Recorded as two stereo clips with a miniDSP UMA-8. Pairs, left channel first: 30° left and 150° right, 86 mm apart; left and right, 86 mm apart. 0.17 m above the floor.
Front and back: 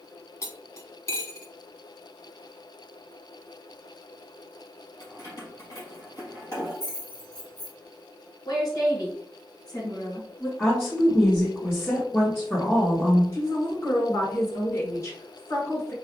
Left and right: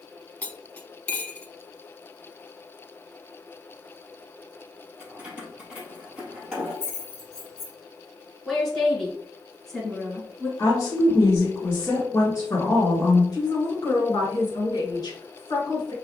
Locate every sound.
0.4 s cutlery clinking: 30° left, 0.6 m
5.0 s keys jangling: 10° right, 2.5 m
8.4 s a woman speaking: 5° left, 1.9 m
10.6 s a woman speaking: 75° left, 1.6 m
13.3 s a woman speaking: 65° left, 2 m